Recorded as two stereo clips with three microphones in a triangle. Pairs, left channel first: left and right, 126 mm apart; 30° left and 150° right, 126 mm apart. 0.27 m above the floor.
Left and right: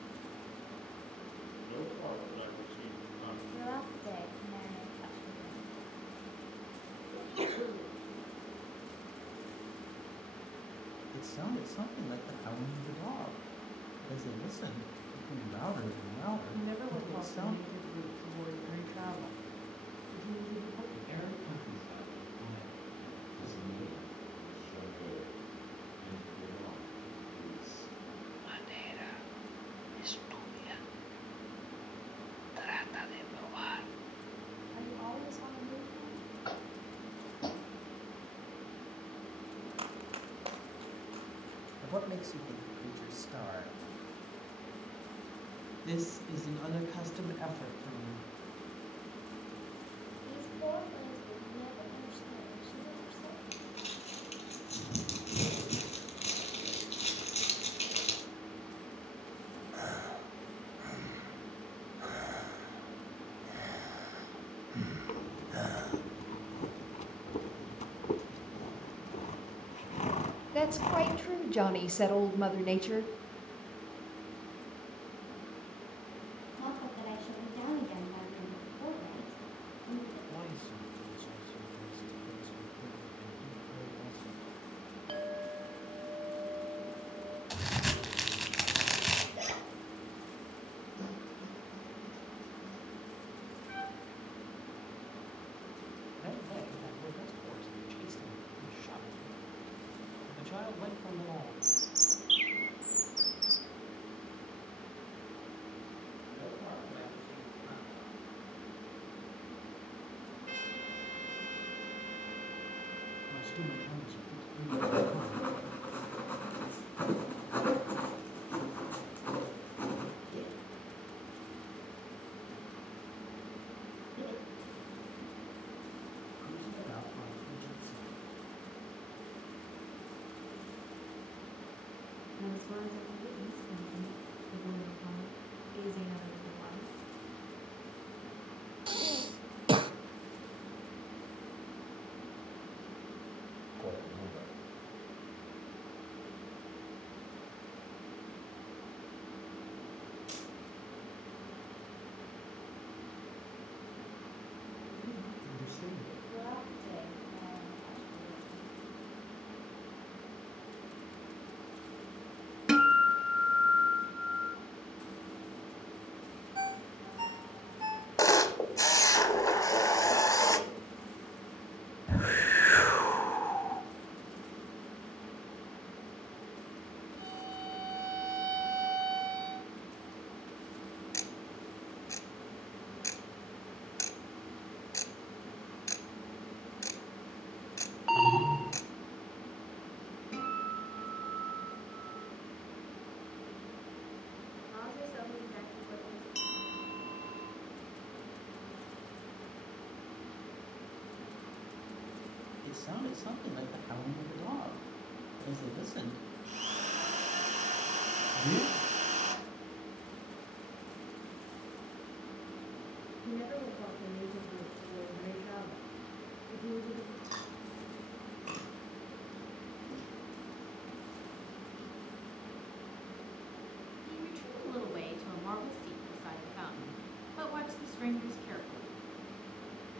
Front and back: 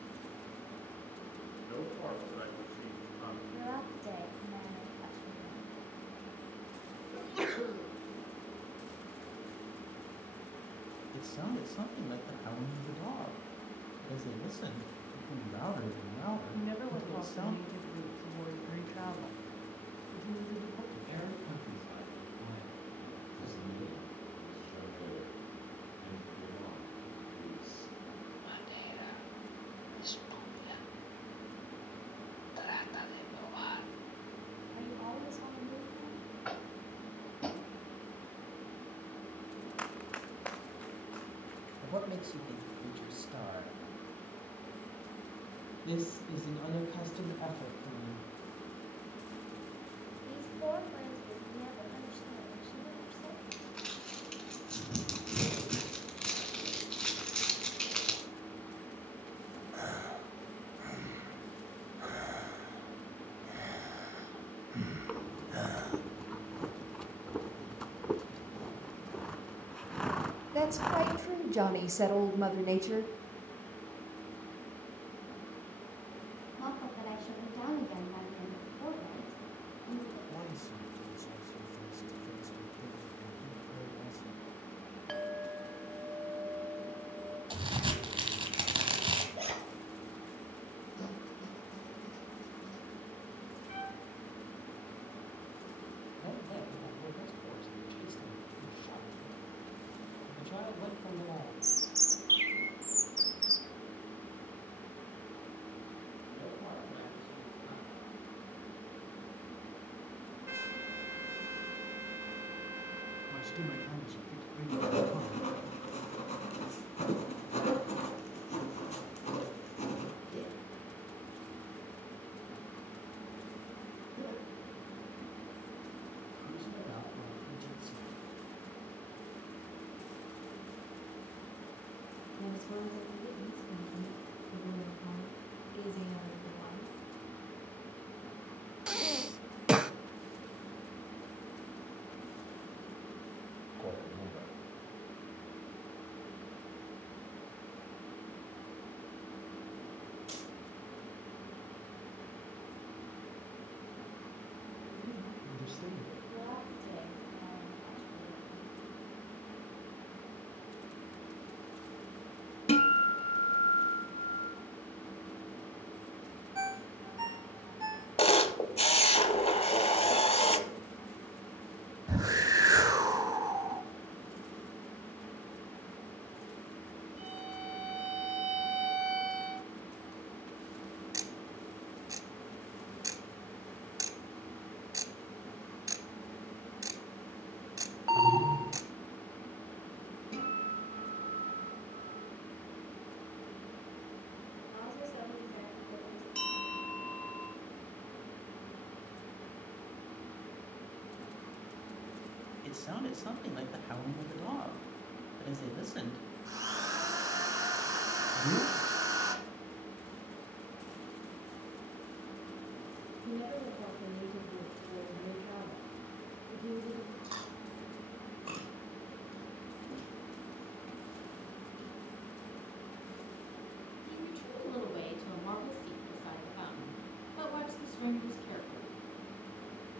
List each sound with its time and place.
1.5 s a man speaking: 95° left, 3.5 m
3.5 s a woman speaking: 160° left, 1.1 m
7.1 s a sneeze: 65° right, 2 m
11.1 s a man speaking: 50° left, 1.3 m
16.5 s a woman speaking: 30° right, 1.9 m
20.9 s a man speaking: 115° right, 6.5 m
23.4 s a man speaking: 75° left, 5.5 m
28.4 s whispering: 10° right, 1.4 m
34.7 s a woman speaking: 140° right, 1.8 m
36.5 s tapping: 100° left, 1.3 m
39.8 s running footsteps: 50° right, 0.9 m
41.8 s a man speaking: 140° right, 1.7 m
45.9 s a woman speaking: straight ahead, 2.0 m
50.3 s a woman speaking: 105° left, 1.6 m
53.5 s crumpling: 110° left, 2.5 m
59.7 s a gasp: 115° right, 1.4 m
65.1 s breathing: 115° left, 0.6 m
70.5 s a woman speaking: 165° left, 1.1 m
76.6 s a woman speaking: 85° left, 2 m
80.3 s a man speaking: 25° left, 1.1 m
85.1 s a clink: 55° right, 1.2 m
87.5 s a crack: straight behind, 1.8 m
89.3 s a zipper: 110° right, 2.5 m
91.0 s a snare drum: 20° right, 3.5 m
93.7 s a trumpet: 10° left, 3 m
96.2 s a man speaking: 5° left, 1.7 m
101.6 s a bird: 85° right, 0.6 m
106.2 s a man speaking: 25° right, 5.5 m
110.5 s a trumpet: 80° right, 0.8 m
113.3 s a man speaking: 120° left, 2.5 m
114.7 s writing: 15° left, 2.5 m
120.2 s a man speaking: 60° right, 4.5 m
124.2 s laughter: 90° right, 1.8 m
126.4 s a man speaking: 165° left, 3.5 m
132.4 s a woman speaking: 15° right, 3.5 m
138.9 s breathing: 70° right, 0.7 m
143.8 s a man speaking: 90° right, 1.7 m
150.3 s a dropped coin: 115° right, 6 m
154.9 s a woman speaking: 160° left, 3.5 m
156.3 s a woman speaking: straight behind, 5.5 m
162.7 s a guitar: 5° right, 1.0 m
166.6 s a ringtone: 105° right, 1.0 m
168.2 s a camera shutter: 35° left, 0.9 m
172.1 s a whoosh: 160° left, 1.1 m
177.2 s a violin: 150° right, 3.5 m
181.1 s ticking: 155° left, 0.8 m
188.1 s an alarm: 175° right, 0.6 m
190.3 s a guitar: 170° left, 6 m
194.7 s a woman speaking: 10° left, 2.5 m
196.3 s a bell: 110° left, 4 m
202.6 s a man speaking: 65° right, 2.0 m
206.4 s a drill: 85° right, 1.8 m
208.3 s a man speaking: 20° right, 1.2 m
213.2 s a woman speaking: 160° left, 4 m
217.2 s chewing: 105° right, 6 m
224.1 s a woman speaking: 5° right, 3 m